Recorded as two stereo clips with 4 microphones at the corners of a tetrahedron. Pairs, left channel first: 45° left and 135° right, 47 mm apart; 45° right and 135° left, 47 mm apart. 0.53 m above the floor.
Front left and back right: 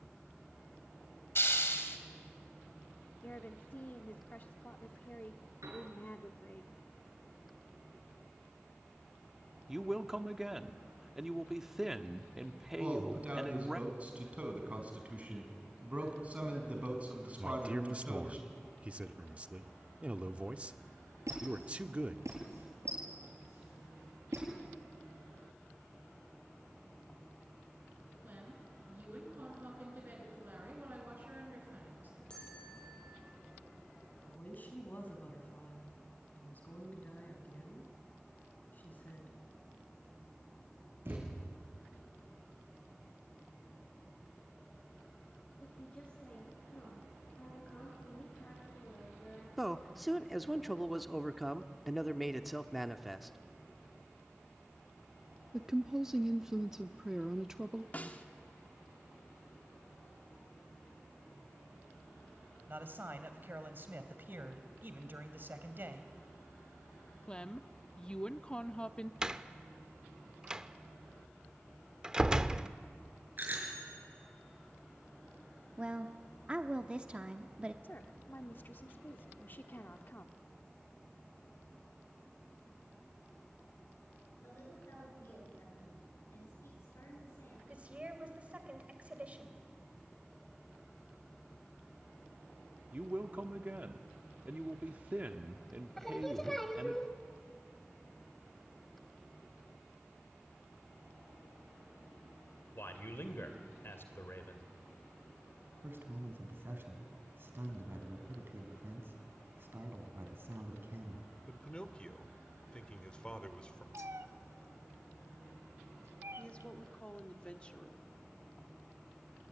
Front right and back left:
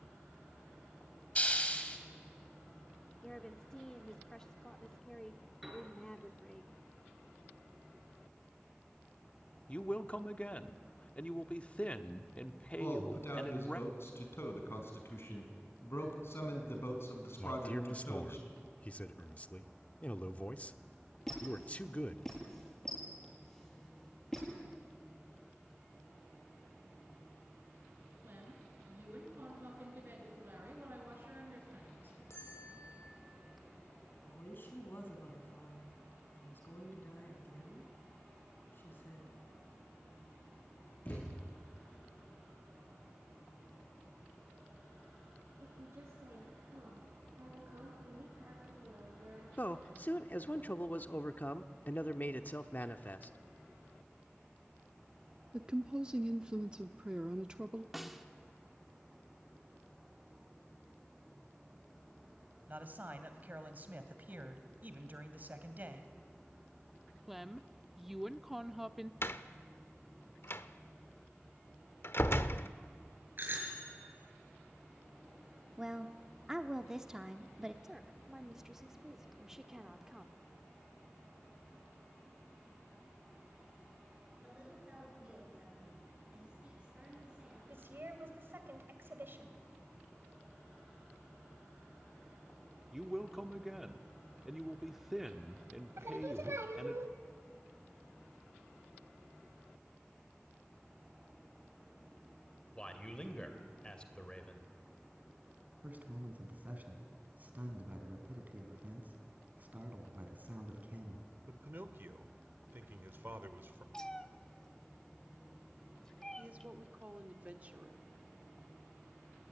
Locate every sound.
1.4 s a hiss: 10° left, 2 m
3.2 s a woman speaking: 20° left, 0.9 m
5.6 s a piano: 140° right, 6.5 m
9.7 s a man speaking: 60° right, 1.0 m
12.8 s a man speaking: 75° right, 5 m
17.4 s a man speaking: 85° right, 1.0 m
21.3 s a squeak: 125° right, 8.5 m
28.2 s a woman speaking: 175° left, 8.5 m
32.3 s a bell: 25° right, 8 m
34.2 s a woman speaking: 5° right, 4.5 m
41.0 s a thud: 90° right, 8.5 m
45.6 s a woman speaking: 105° left, 6.5 m
49.6 s a man speaking: 45° right, 0.9 m
55.5 s a woman speaking: 160° left, 0.6 m
57.9 s a snare drum: 50° left, 1.4 m
62.7 s a man speaking: straight behind, 2.5 m
67.3 s a woman speaking: 55° left, 0.6 m
69.2 s a door slam: 60° right, 0.8 m
73.4 s a bicycle bell: 175° left, 5.5 m
75.8 s a woman speaking: 165° right, 0.8 m
77.8 s a woman speaking: 55° left, 1.3 m
84.4 s a woman speaking: 65° left, 9.5 m
87.7 s a woman speaking: 165° left, 3 m
92.9 s a man speaking: 150° right, 0.9 m
96.0 s singing: 130° left, 1.6 m
102.8 s a man speaking: 20° left, 2.5 m
105.8 s a man speaking: 175° right, 4 m
111.5 s a man speaking: 110° left, 1.7 m
113.9 s a cat meowing: 120° right, 0.8 m
116.4 s a woman speaking: 95° left, 1.3 m